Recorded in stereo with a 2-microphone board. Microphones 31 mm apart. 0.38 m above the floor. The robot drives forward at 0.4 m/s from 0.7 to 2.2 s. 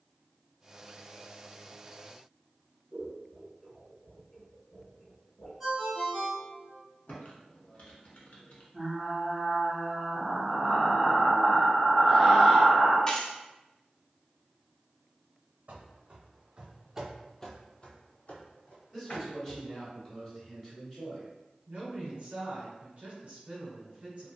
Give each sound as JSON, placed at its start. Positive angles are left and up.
{"t": 2.9, "sound": "scissors", "side_deg": 25, "distance_m": 0.9}
{"t": 5.6, "sound": "a ringtone", "side_deg": -5, "distance_m": 1.6}
{"t": 7.1, "sound": "typing on a keyboard", "side_deg": 55, "distance_m": 0.8}
{"t": 8.7, "sound": "frying", "side_deg": 15, "distance_m": 0.9}
{"t": 13.1, "sound": "keys jangling", "side_deg": 25, "distance_m": 0.5}
{"t": 15.7, "sound": "running footsteps", "side_deg": -50, "distance_m": 1.0}
{"t": 18.9, "sound": "a man speaking", "side_deg": 20, "distance_m": 1.4}
{"t": 21.7, "sound": "a woman speaking", "side_deg": -40, "distance_m": 1.1}